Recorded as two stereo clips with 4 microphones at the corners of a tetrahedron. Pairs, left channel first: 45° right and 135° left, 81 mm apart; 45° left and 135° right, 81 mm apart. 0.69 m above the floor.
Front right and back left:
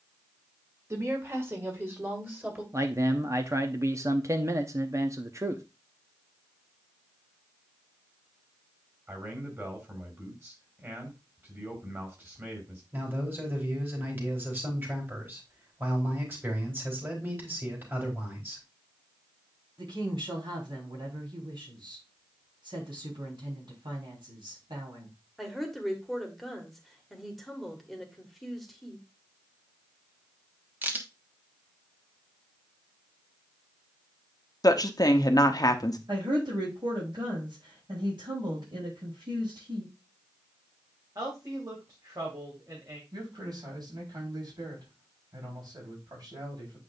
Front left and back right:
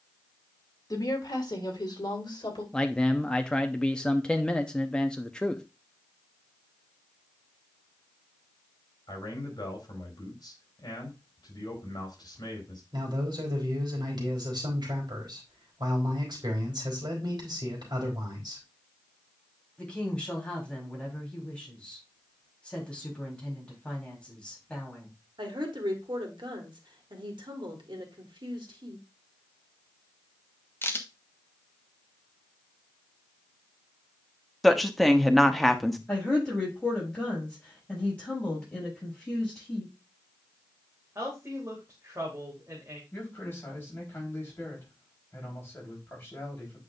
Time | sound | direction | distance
0.9 | a woman speaking | 85° left | 1.9 m
2.7 | a man speaking | 115° left | 0.7 m
9.1 | a man speaking | 75° left | 4 m
12.9 | a man speaking | 165° right | 3.5 m
19.8 | a woman speaking | 120° left | 4 m
25.4 | a woman speaking | 135° right | 1.9 m
30.8 | a crack | 85° left | 1.2 m
34.6 | a woman speaking | 45° right | 0.9 m
36.1 | a woman speaking | 115° left | 5.5 m
41.1 | a woman speaking | 175° left | 2.5 m
43.1 | a man speaking | 105° left | 4 m